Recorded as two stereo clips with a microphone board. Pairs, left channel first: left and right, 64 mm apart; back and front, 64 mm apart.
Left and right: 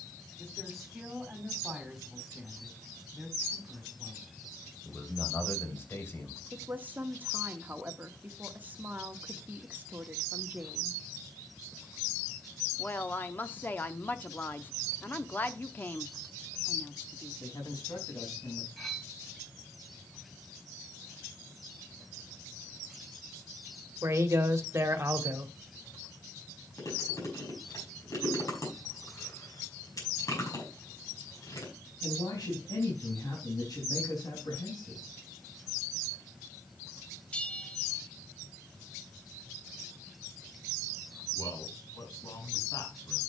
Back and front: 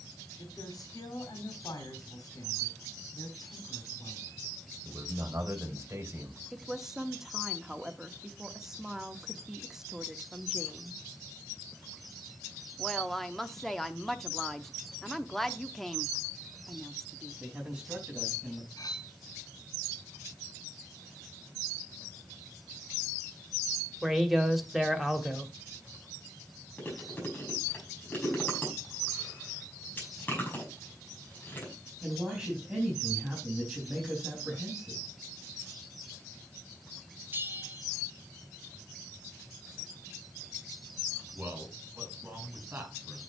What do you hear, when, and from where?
0.4 s a woman speaking: 175° right, 3 m
4.8 s a man speaking: 40° left, 2.5 m
6.5 s a woman speaking: 75° right, 1.1 m
12.8 s a woman speaking: 100° left, 0.7 m
17.4 s a man speaking: 75° left, 3.5 m
18.8 s cutlery clinking: straight behind, 2 m
24.0 s a man speaking: 85° right, 1.4 m
26.8 s chewing: 120° left, 5 m
32.0 s a man speaking: 75° left, 4 m
37.3 s a bell: 30° left, 0.6 m
41.4 s a man speaking: 60° left, 4 m